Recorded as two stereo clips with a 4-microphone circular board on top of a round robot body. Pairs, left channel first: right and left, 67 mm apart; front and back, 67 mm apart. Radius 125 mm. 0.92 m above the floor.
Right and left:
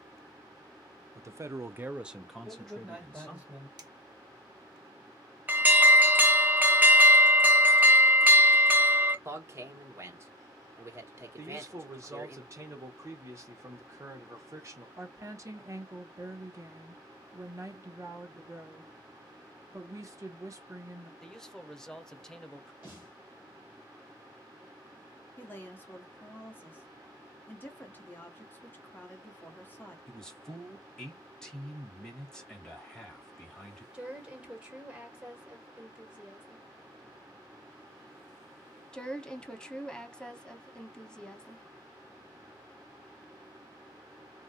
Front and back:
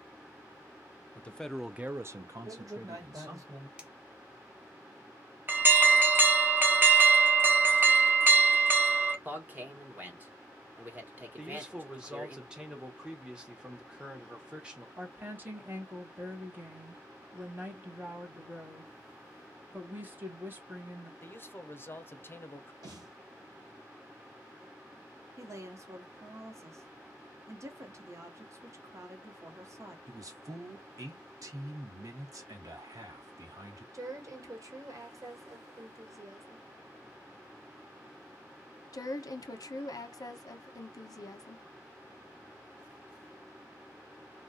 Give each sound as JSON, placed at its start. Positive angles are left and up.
{"t": 1.1, "sound": "a man speaking", "azimuth_deg": 60, "distance_m": 0.6}
{"t": 2.5, "sound": "a man speaking", "azimuth_deg": 160, "distance_m": 1.7}
{"t": 3.8, "sound": "a finger snap", "azimuth_deg": 105, "distance_m": 1.1}
{"t": 5.5, "sound": "an alarm", "azimuth_deg": 145, "distance_m": 1.0}
{"t": 9.2, "sound": "a man speaking", "azimuth_deg": 130, "distance_m": 1.3}
{"t": 11.4, "sound": "a man speaking", "azimuth_deg": 110, "distance_m": 1.0}
{"t": 15.0, "sound": "a woman speaking", "azimuth_deg": 125, "distance_m": 1.3}
{"t": 21.2, "sound": "a man speaking", "azimuth_deg": -15, "distance_m": 0.7}
{"t": 22.8, "sound": "a snare drum", "azimuth_deg": 160, "distance_m": 1.5}
{"t": 25.4, "sound": "a woman speaking", "azimuth_deg": -145, "distance_m": 1.0}
{"t": 30.1, "sound": "a man speaking", "azimuth_deg": -170, "distance_m": 1.3}
{"t": 33.9, "sound": "a woman speaking", "azimuth_deg": 165, "distance_m": 1.5}
{"t": 38.9, "sound": "a woman speaking", "azimuth_deg": -10, "distance_m": 0.7}